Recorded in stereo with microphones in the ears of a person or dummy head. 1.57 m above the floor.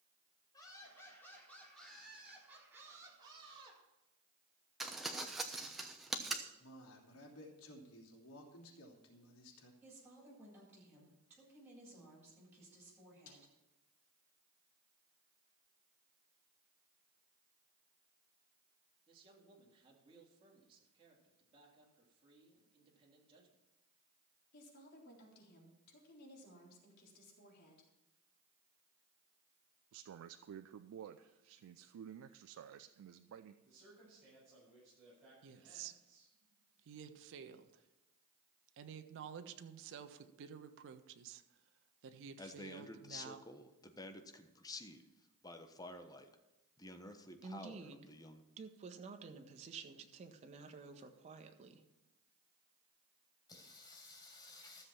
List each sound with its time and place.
0.5 s laughter: 20° left (ahead or behind), 4.5 m; by 3.8 s 30° right (ahead or behind), 4.5 m
4.8 s crumpling: 5° right (ahead or behind), 0.9 m
6.6 s a man speaking: 80° left, 3 m
9.8 s a woman speaking: 10° right (ahead or behind), 8 m
13.3 s a snare drum: 55° left (ahead or behind), 4 m
19.1 s a man speaking: 30° right (ahead or behind), 3 m
24.5 s a woman speaking: 55° left (ahead or behind), 3.5 m
29.9 s a man speaking: 80° right, 0.5 m
33.6 s a man speaking: 15° right (ahead or behind), 7.5 m
35.4 s a woman speaking: 65° right (ahead or behind), 1.2 m
42.4 s a man speaking: 20° left (ahead or behind), 1.1 m
47.4 s a woman speaking: 35° right (ahead or behind), 1.4 m
53.5 s singing: 20° left (ahead or behind), 2.5 m